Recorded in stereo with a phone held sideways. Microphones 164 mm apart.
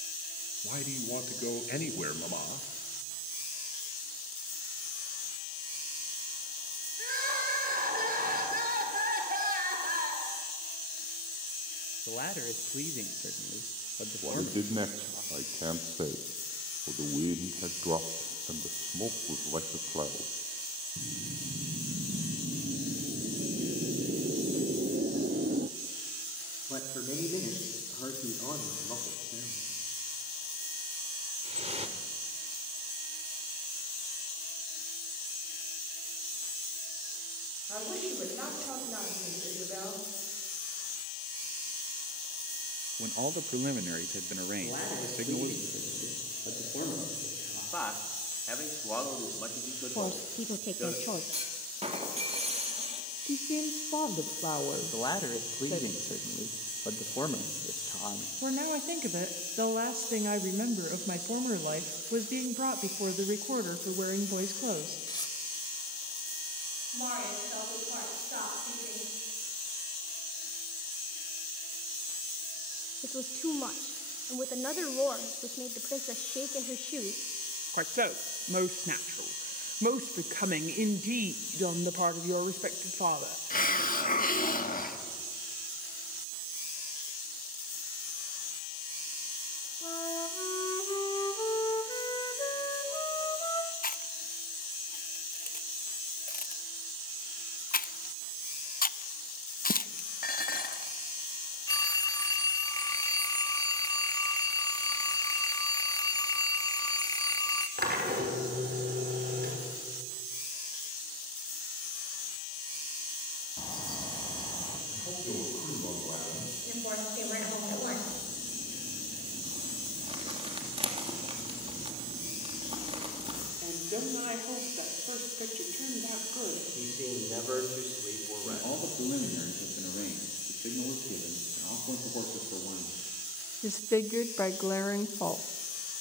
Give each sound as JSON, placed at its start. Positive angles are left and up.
{"t": 0.6, "sound": "a man speaking", "side_deg": 70, "distance_m": 1.4}
{"t": 7.0, "sound": "crying", "side_deg": -60, "distance_m": 5.0}
{"t": 12.1, "sound": "a man speaking", "side_deg": 65, "distance_m": 1.0}
{"t": 14.2, "sound": "a man speaking", "side_deg": -30, "distance_m": 0.8}
{"t": 21.0, "sound": "a whoosh", "side_deg": -70, "distance_m": 0.6}
{"t": 26.7, "sound": "a man speaking", "side_deg": 25, "distance_m": 3.0}
{"t": 31.4, "sound": "dripping", "side_deg": -40, "distance_m": 1.8}
{"t": 37.7, "sound": "a woman speaking", "side_deg": -5, "distance_m": 9.5}
{"t": 43.0, "sound": "a man speaking", "side_deg": -70, "distance_m": 0.6}
{"t": 44.6, "sound": "a man speaking", "side_deg": 65, "distance_m": 3.5}
{"t": 47.7, "sound": "a man speaking", "side_deg": 10, "distance_m": 3.0}
{"t": 50.0, "sound": "a woman speaking", "side_deg": 45, "distance_m": 0.8}
{"t": 51.3, "sound": "a clunk", "side_deg": -40, "distance_m": 3.0}
{"t": 53.2, "sound": "a woman speaking", "side_deg": 35, "distance_m": 1.0}
{"t": 54.9, "sound": "a man speaking", "side_deg": 25, "distance_m": 1.5}
{"t": 58.4, "sound": "a woman speaking", "side_deg": -65, "distance_m": 1.4}
{"t": 65.1, "sound": "tearing paper", "side_deg": 25, "distance_m": 1.6}
{"t": 66.9, "sound": "a woman speaking", "side_deg": -70, "distance_m": 9.5}
{"t": 73.0, "sound": "a woman speaking", "side_deg": 5, "distance_m": 0.8}
{"t": 77.7, "sound": "a woman speaking", "side_deg": -60, "distance_m": 0.7}
{"t": 83.5, "sound": "a hiss", "side_deg": 55, "distance_m": 1.7}
{"t": 89.8, "sound": "a flute", "side_deg": 25, "distance_m": 1.5}
{"t": 93.8, "sound": "chewing", "side_deg": 60, "distance_m": 0.5}
{"t": 100.2, "sound": "dishes clattering", "side_deg": 60, "distance_m": 1.8}
{"t": 101.7, "sound": "a phone ringing", "side_deg": 20, "distance_m": 1.6}
{"t": 107.8, "sound": "a drill", "side_deg": -75, "distance_m": 6.0}
{"t": 113.6, "sound": "a bird", "side_deg": 30, "distance_m": 3.0}
{"t": 114.9, "sound": "a man speaking", "side_deg": 35, "distance_m": 7.0}
{"t": 116.6, "sound": "a woman speaking", "side_deg": 75, "distance_m": 7.5}
{"t": 118.1, "sound": "crumpling", "side_deg": -35, "distance_m": 3.0}
{"t": 123.6, "sound": "a woman speaking", "side_deg": -45, "distance_m": 4.5}
{"t": 126.8, "sound": "a man speaking", "side_deg": -10, "distance_m": 5.5}
{"t": 128.4, "sound": "a man speaking", "side_deg": 70, "distance_m": 2.5}
{"t": 133.6, "sound": "a woman speaking", "side_deg": 15, "distance_m": 0.9}